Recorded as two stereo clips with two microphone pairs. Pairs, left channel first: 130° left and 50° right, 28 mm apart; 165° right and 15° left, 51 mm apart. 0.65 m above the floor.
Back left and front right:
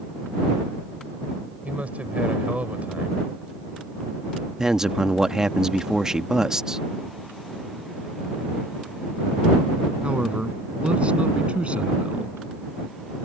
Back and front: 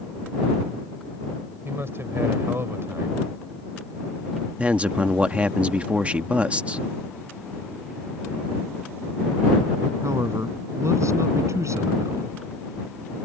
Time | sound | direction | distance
1.6 | a man speaking | 20° right | ?
4.6 | a man speaking | 10° right | ?
10.0 | a man speaking | 5° right | ?